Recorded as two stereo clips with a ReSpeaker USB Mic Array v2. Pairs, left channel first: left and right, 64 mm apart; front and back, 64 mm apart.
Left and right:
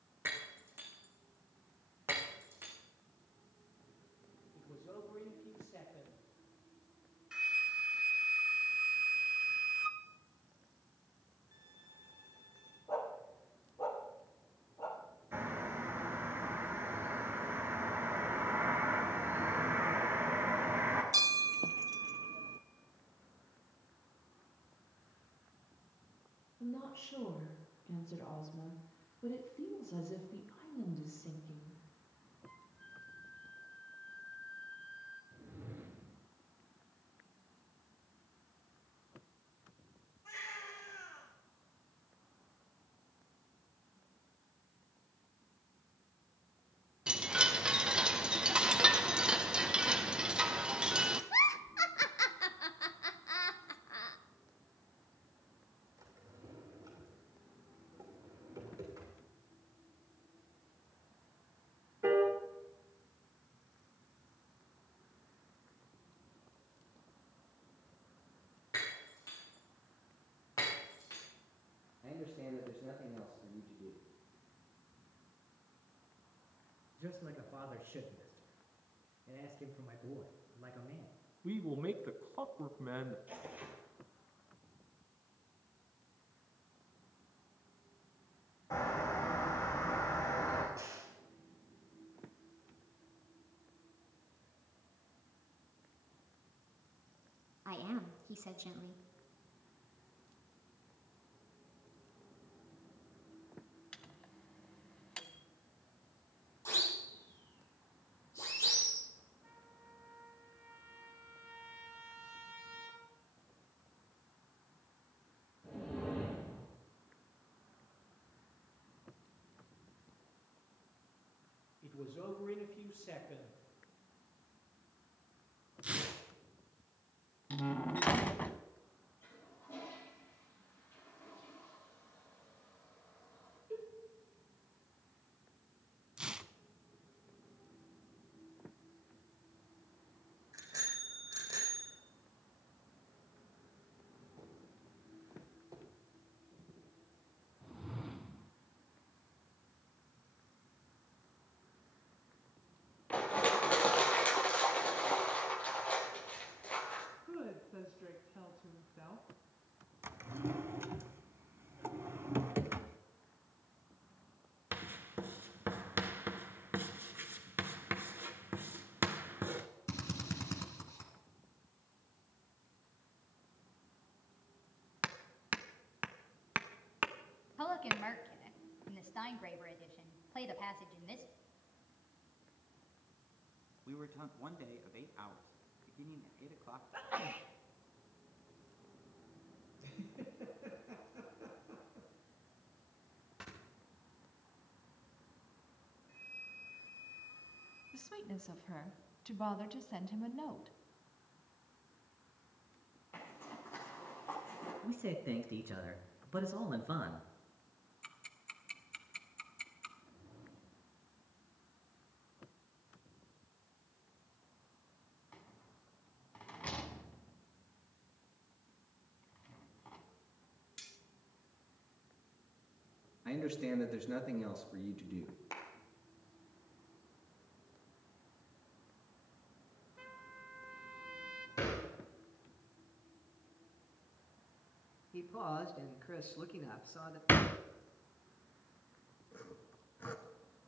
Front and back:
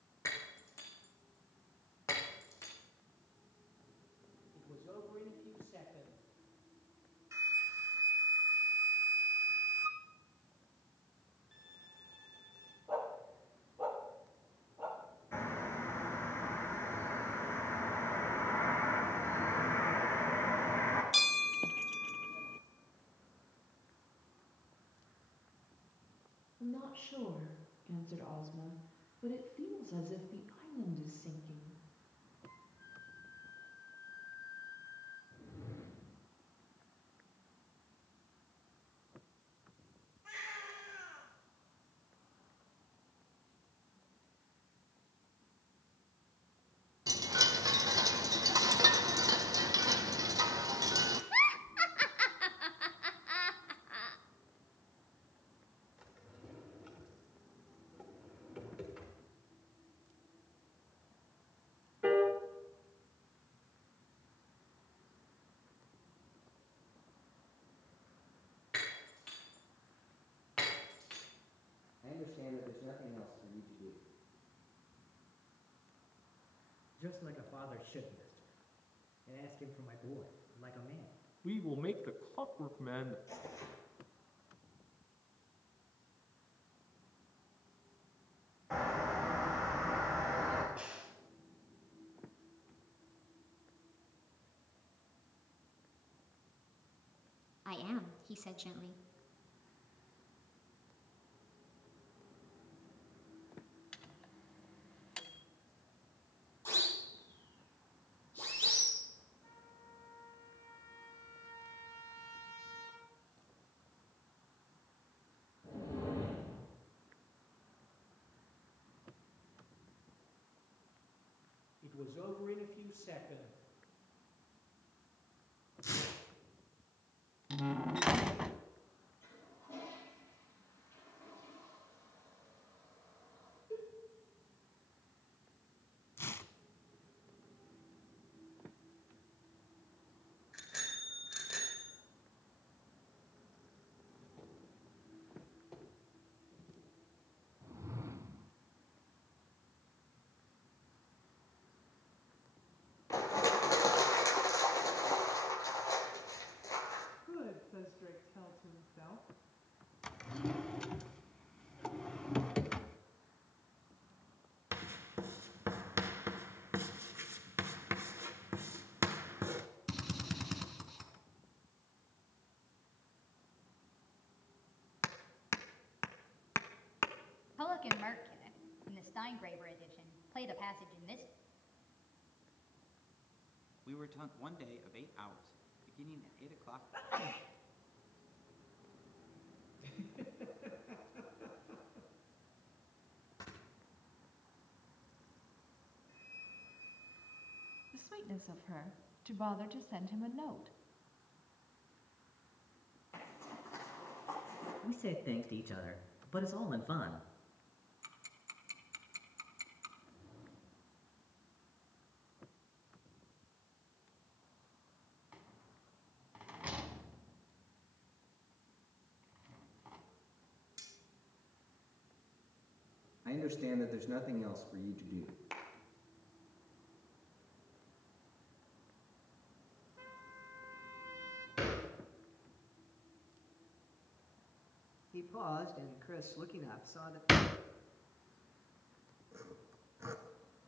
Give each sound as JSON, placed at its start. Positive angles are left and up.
{"t": 0.2, "sound": "breaking glass", "azimuth_deg": -40, "distance_m": 4.5}
{"t": 4.5, "sound": "a man speaking", "azimuth_deg": 55, "distance_m": 6.5}
{"t": 7.3, "sound": "a flute", "azimuth_deg": -165, "distance_m": 1.4}
{"t": 11.5, "sound": "a violin", "azimuth_deg": -90, "distance_m": 7.5}
{"t": 12.9, "sound": "a dog barking", "azimuth_deg": 115, "distance_m": 3.5}
{"t": 15.3, "sound": "a bird", "azimuth_deg": -45, "distance_m": 3.5}
{"t": 21.1, "sound": "a bell", "azimuth_deg": -95, "distance_m": 0.8}
{"t": 26.6, "sound": "a woman speaking", "azimuth_deg": 60, "distance_m": 4.5}
{"t": 32.5, "sound": "a flute", "azimuth_deg": 20, "distance_m": 2.5}
{"t": 35.3, "sound": "a whoosh", "azimuth_deg": -40, "distance_m": 1.3}
{"t": 40.2, "sound": "a baby crying", "azimuth_deg": 105, "distance_m": 6.0}
{"t": 47.1, "sound": "a chime", "azimuth_deg": -165, "distance_m": 1.1}
{"t": 51.3, "sound": "a giggle", "azimuth_deg": 65, "distance_m": 0.6}
{"t": 56.0, "sound": "a drawer", "azimuth_deg": -100, "distance_m": 5.0}
{"t": 62.0, "sound": "a piano", "azimuth_deg": -115, "distance_m": 3.5}
{"t": 68.7, "sound": "breaking glass", "azimuth_deg": 75, "distance_m": 8.0}
{"t": 72.0, "sound": "a man speaking", "azimuth_deg": -25, "distance_m": 5.0}
{"t": 77.0, "sound": "a man speaking", "azimuth_deg": -50, "distance_m": 3.0}
{"t": 81.4, "sound": "a man speaking", "azimuth_deg": -55, "distance_m": 1.3}
{"t": 83.3, "sound": "tearing paper", "azimuth_deg": -30, "distance_m": 3.0}
{"t": 88.7, "sound": "a bird", "azimuth_deg": 90, "distance_m": 9.0}
{"t": 90.7, "sound": "a crack", "azimuth_deg": -110, "distance_m": 4.5}
{"t": 97.7, "sound": "a woman speaking", "azimuth_deg": -95, "distance_m": 2.0}
{"t": 103.9, "sound": "a microwave", "azimuth_deg": 45, "distance_m": 0.9}
{"t": 106.7, "sound": "a siren", "azimuth_deg": 50, "distance_m": 5.5}
{"t": 109.4, "sound": "a trumpet", "azimuth_deg": -35, "distance_m": 10.0}
{"t": 115.6, "sound": "a whoosh", "azimuth_deg": 20, "distance_m": 8.0}
{"t": 121.8, "sound": "a man speaking", "azimuth_deg": 40, "distance_m": 4.5}
{"t": 125.8, "sound": "tearing paper", "azimuth_deg": -25, "distance_m": 3.0}
{"t": 127.5, "sound": "a door slam", "azimuth_deg": 115, "distance_m": 1.1}
{"t": 129.2, "sound": "a toilet flushing", "azimuth_deg": 45, "distance_m": 5.5}
{"t": 133.7, "sound": "a cowbell", "azimuth_deg": -35, "distance_m": 8.5}
{"t": 136.2, "sound": "tearing paper", "azimuth_deg": -20, "distance_m": 0.7}
{"t": 140.5, "sound": "a bicycle bell", "azimuth_deg": -95, "distance_m": 6.5}
{"t": 144.2, "sound": "footsteps", "azimuth_deg": -90, "distance_m": 3.0}
{"t": 147.6, "sound": "a whoosh", "azimuth_deg": -175, "distance_m": 0.6}
{"t": 153.1, "sound": "crushing", "azimuth_deg": 25, "distance_m": 2.5}
{"t": 157.3, "sound": "a woman speaking", "azimuth_deg": -30, "distance_m": 1.7}
{"t": 160.0, "sound": "a drawer", "azimuth_deg": -75, "distance_m": 0.6}
{"t": 164.7, "sound": "writing", "azimuth_deg": -140, "distance_m": 1.0}
{"t": 169.9, "sound": "a drill", "azimuth_deg": 90, "distance_m": 2.5}
{"t": 175.0, "sound": "hammering", "azimuth_deg": -30, "distance_m": 0.8}
{"t": 177.6, "sound": "a woman speaking", "azimuth_deg": 45, "distance_m": 1.4}
{"t": 183.9, "sound": "a man speaking", "azimuth_deg": -90, "distance_m": 1.3}
{"t": 186.9, "sound": "a sneeze", "azimuth_deg": -40, "distance_m": 1.8}
{"t": 189.8, "sound": "a giggle", "azimuth_deg": -60, "distance_m": 4.5}
{"t": 193.4, "sound": "snoring", "azimuth_deg": -10, "distance_m": 5.5}
{"t": 196.1, "sound": "a flute", "azimuth_deg": 40, "distance_m": 4.5}
{"t": 197.9, "sound": "a woman speaking", "azimuth_deg": 160, "distance_m": 1.3}
{"t": 203.1, "sound": "a zipper", "azimuth_deg": 45, "distance_m": 7.5}
{"t": 204.8, "sound": "a man speaking", "azimuth_deg": -50, "distance_m": 2.0}
{"t": 208.0, "sound": "ticking", "azimuth_deg": 165, "distance_m": 1.0}
{"t": 210.0, "sound": "a whoosh", "azimuth_deg": -95, "distance_m": 4.5}
{"t": 215.3, "sound": "a rattle", "azimuth_deg": 135, "distance_m": 1.6}
{"t": 220.8, "sound": "cutlery clinking", "azimuth_deg": 175, "distance_m": 1.5}
{"t": 223.2, "sound": "a man speaking", "azimuth_deg": -170, "distance_m": 2.5}
{"t": 225.5, "sound": "a clap", "azimuth_deg": 80, "distance_m": 3.5}
{"t": 230.0, "sound": "a trumpet", "azimuth_deg": -160, "distance_m": 2.5}
{"t": 231.6, "sound": "a thud", "azimuth_deg": 80, "distance_m": 8.0}
{"t": 235.1, "sound": "a man speaking", "azimuth_deg": 35, "distance_m": 2.0}
{"t": 237.3, "sound": "a thud", "azimuth_deg": 90, "distance_m": 0.7}
{"t": 239.3, "sound": "sawing", "azimuth_deg": 145, "distance_m": 1.6}